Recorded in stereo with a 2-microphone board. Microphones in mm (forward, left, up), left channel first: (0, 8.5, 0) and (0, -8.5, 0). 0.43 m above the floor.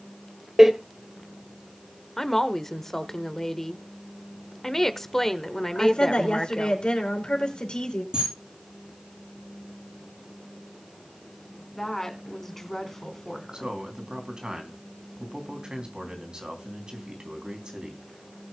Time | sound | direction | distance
0.6 | a door slam | 35° right (ahead or behind) | 1.3 m
2.2 | a woman speaking | 15° left (ahead or behind) | 1.1 m
5.8 | a woman speaking | 70° left (ahead or behind) | 4.5 m
8.1 | a camera shutter | 85° right | 10 m
11.8 | a woman speaking | 25° left (ahead or behind) | 3 m
13.5 | a man speaking | 50° right (ahead or behind) | 4 m